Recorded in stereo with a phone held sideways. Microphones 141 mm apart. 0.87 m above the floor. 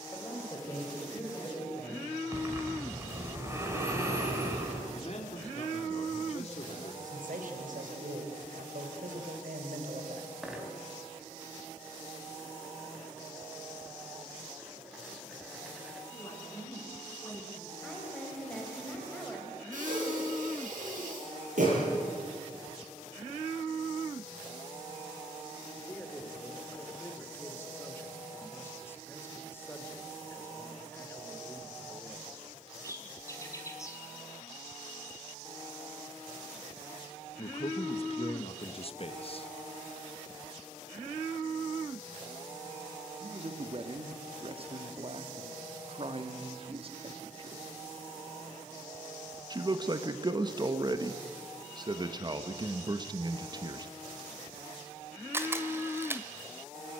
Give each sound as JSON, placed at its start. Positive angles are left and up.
{"t": 0.1, "sound": "a man speaking", "side_deg": 20, "distance_m": 4.5}
{"t": 2.3, "sound": "breathing", "side_deg": -20, "distance_m": 6.0}
{"t": 4.9, "sound": "a man speaking", "side_deg": 45, "distance_m": 2.5}
{"t": 7.0, "sound": "a man speaking", "side_deg": -70, "distance_m": 3.5}
{"t": 10.4, "sound": "a dropped coin", "side_deg": -5, "distance_m": 3.5}
{"t": 16.1, "sound": "a woman speaking", "side_deg": 25, "distance_m": 4.5}
{"t": 17.8, "sound": "a woman speaking", "side_deg": 10, "distance_m": 4.0}
{"t": 19.7, "sound": "breathing", "side_deg": -65, "distance_m": 9.5}
{"t": 25.7, "sound": "a man speaking", "side_deg": 15, "distance_m": 2.5}
{"t": 32.7, "sound": "a bird", "side_deg": 20, "distance_m": 2.5}
{"t": 37.4, "sound": "a man speaking", "side_deg": 45, "distance_m": 1.2}
{"t": 43.2, "sound": "a man speaking", "side_deg": -40, "distance_m": 1.5}
{"t": 49.5, "sound": "a man speaking", "side_deg": -30, "distance_m": 1.1}
{"t": 55.3, "sound": "a camera shutter", "side_deg": -15, "distance_m": 1.8}